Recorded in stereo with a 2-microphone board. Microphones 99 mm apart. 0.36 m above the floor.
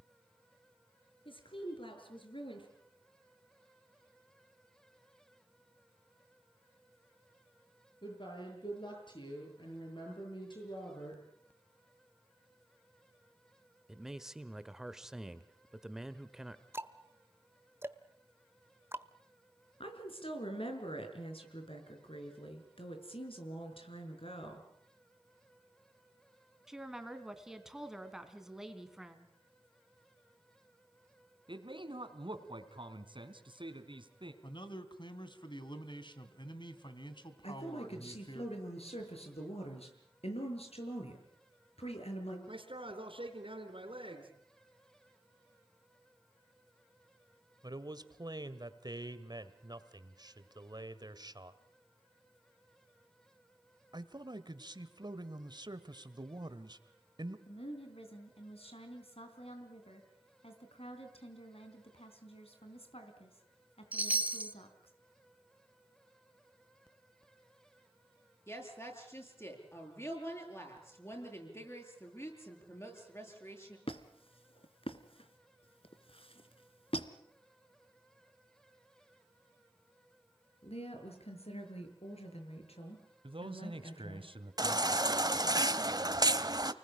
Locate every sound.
1.2 s a woman speaking: 60° left (ahead or behind), 5.5 m
8.0 s a woman speaking: 50° left (ahead or behind), 9 m
13.9 s a man speaking: 5° right (ahead or behind), 1.2 m
16.7 s ticking: 25° right (ahead or behind), 1.1 m
19.8 s a woman speaking: 65° left (ahead or behind), 6 m
26.7 s a woman speaking: 5° right (ahead or behind), 2.5 m
31.5 s a man speaking: 55° right (ahead or behind), 3 m
34.4 s a man speaking: 50° left (ahead or behind), 3 m
37.4 s a man speaking: 80° left, 7.5 m
42.5 s a man speaking: 60° right (ahead or behind), 4 m
47.6 s a man speaking: 45° right (ahead or behind), 1.9 m
53.9 s a man speaking: 45° right (ahead or behind), 1.6 m
57.5 s a woman speaking: 70° left (ahead or behind), 4 m
63.9 s a chime: 10° right (ahead or behind), 1.5 m
68.5 s a woman speaking: 30° left (ahead or behind), 8 m
73.9 s a squeak: 65° left (ahead or behind), 1.8 m
80.6 s a woman speaking: 80° left, 7 m
83.2 s a man speaking: 60° right (ahead or behind), 1.9 m
84.6 s a baby crying: 40° right (ahead or behind), 1.1 m